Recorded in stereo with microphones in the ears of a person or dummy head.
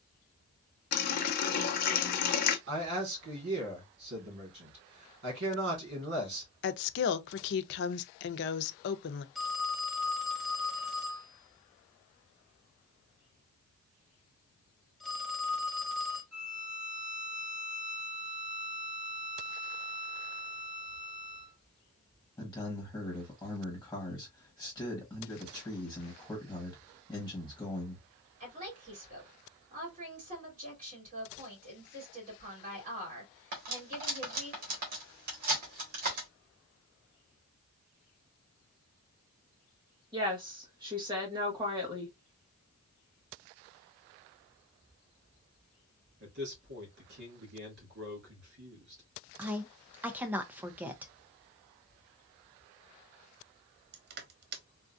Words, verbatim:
"I ask a year," said the merchant. "I care not in less." At Skilk, Raked comes and goes openly. A dun herd of armored cars stood under the trees in the courtyard, engines going. At length he spoke, offering some objection to a point insisted upon by R, and giving his re- "Yes," she said, now quietly. At this point, the king began to grow confused. I, I cannot forget.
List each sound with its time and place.
0.9 s a running tap: 50° left (ahead or behind), 0.8 m
2.7 s a man speaking: 55° right (ahead or behind), 2 m
6.6 s a woman speaking: 60° left (ahead or behind), 0.6 m
9.3 s a phone ringing: centre (ahead or behind), 1.2 m
16.3 s a violin: 50° right (ahead or behind), 1.5 m
22.4 s a man speaking: 15° left (ahead or behind), 1.5 m
28.4 s a woman speaking: 40° right (ahead or behind), 2.5 m
33.5 s cutlery clinking: 50° right (ahead or behind), 1.6 m
40.1 s a woman speaking: 25° right (ahead or behind), 1.3 m
46.2 s a man speaking: 60° right (ahead or behind), 2 m
49.4 s a woman speaking: 10° right (ahead or behind), 0.5 m
53.9 s crushing: 50° right (ahead or behind), 0.9 m